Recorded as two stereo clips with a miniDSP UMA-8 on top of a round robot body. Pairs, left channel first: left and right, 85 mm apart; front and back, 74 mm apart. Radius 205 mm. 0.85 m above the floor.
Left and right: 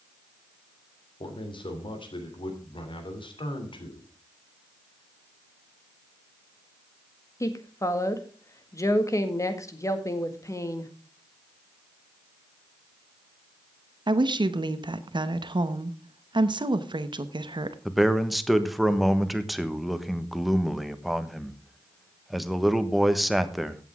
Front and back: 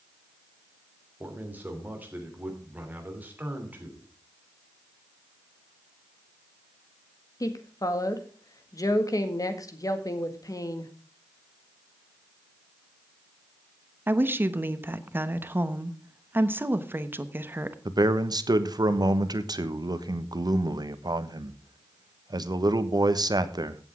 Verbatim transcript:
or insomuch that it would run out of the stern tube. Heek followed. Joe came next, yelping with pain. I wish you'd leave that gun at home. I'm so afraid you'll get hurt. The Baron stood for a moment or two, looking gloomily upon him, as the little boy sat there,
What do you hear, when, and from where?
1.2 s a man speaking: 115° left, 3 m
7.4 s a woman speaking: 40° left, 2.0 m
14.1 s a woman speaking: 115° right, 1.1 m
17.9 s a man speaking: straight behind, 1.4 m